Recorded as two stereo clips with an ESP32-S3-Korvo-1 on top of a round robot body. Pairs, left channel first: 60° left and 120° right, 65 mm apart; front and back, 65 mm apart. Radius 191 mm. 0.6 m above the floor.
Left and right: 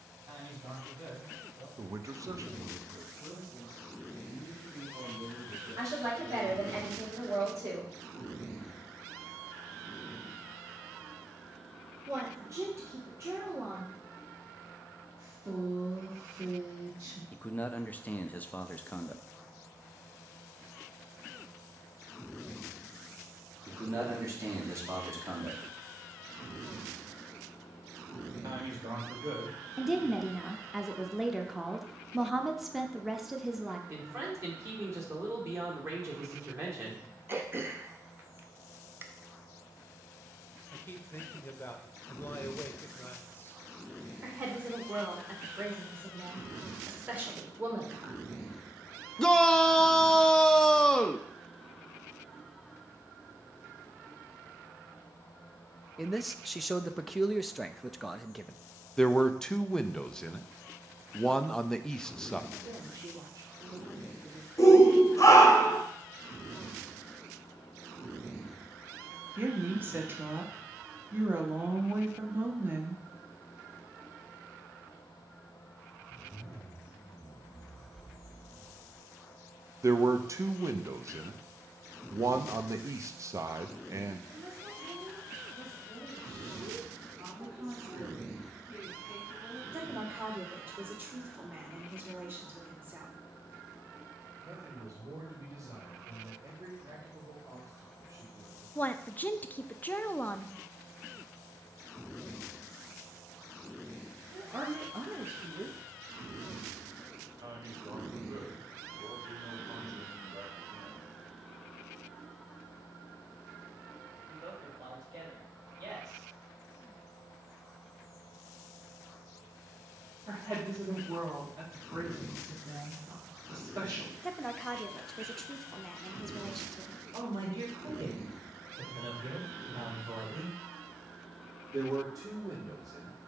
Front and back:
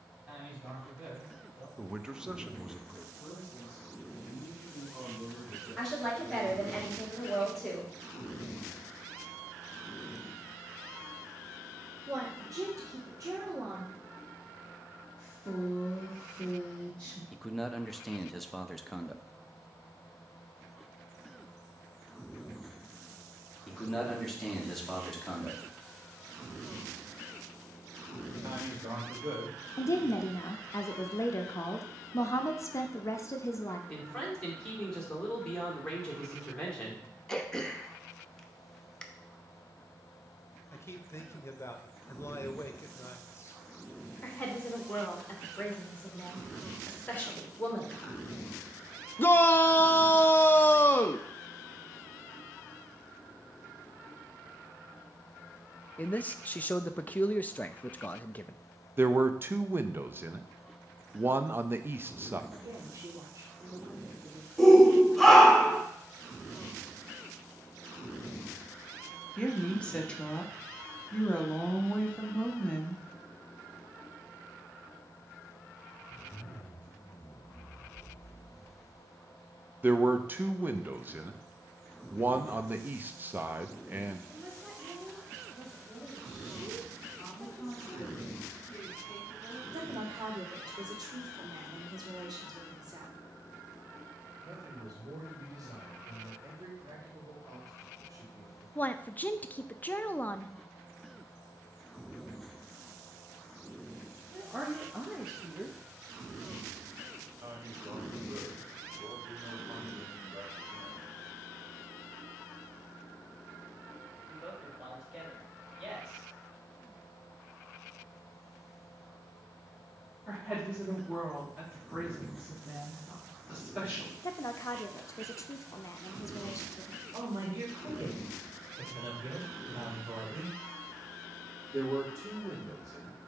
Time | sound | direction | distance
0.3 | a man speaking | 110° right | 3.5 m
1.8 | a man speaking | 100° right | 0.8 m
3.2 | a man speaking | 65° right | 3.5 m
5.8 | a woman speaking | 85° right | 3 m
12.1 | a woman speaking | 155° right | 1.7 m
15.2 | a woman speaking | 75° right | 2 m
17.3 | a man speaking | 85° left | 0.7 m
23.7 | a man speaking | 85° right | 2 m
28.4 | a man speaking | 135° right | 2 m
29.8 | a woman speaking | 35° right | 0.8 m
33.9 | a man speaking | 80° right | 3 m
37.3 | throat clearing | 80° right | 1.0 m
40.7 | a man speaking | 20° left | 1.0 m
44.2 | a woman speaking | 60° right | 1.8 m
49.2 | a shout | 15° right | 0.5 m
56.0 | a man speaking | 30° right | 0.5 m
59.0 | a man speaking | 135° left | 0.7 m
62.5 | a woman speaking | 145° right | 1.9 m
64.6 | a shout | 85° left | 1.4 m
69.4 | a woman speaking | 70° right | 1.4 m
76.1 | a zipper | 65° right | 2.5 m
79.8 | a man speaking | 125° right | 0.9 m
84.3 | a woman speaking | 90° right | 3 m
87.2 | a woman speaking | 65° right | 4.5 m
89.7 | a woman speaking | straight behind | 1.9 m
94.4 | a man speaking | 155° right | 2 m
98.8 | a woman speaking | 30° left | 0.7 m
104.3 | a man speaking | 105° right | 1.3 m
107.4 | a man speaking | 135° right | 1.8 m
114.3 | a man speaking | 100° right | 4 m
120.3 | a woman speaking | 95° right | 3.5 m
124.2 | a woman speaking | 25° right | 0.8 m
127.1 | a man speaking | 130° right | 2.5 m
131.7 | a man speaking | 125° right | 1.9 m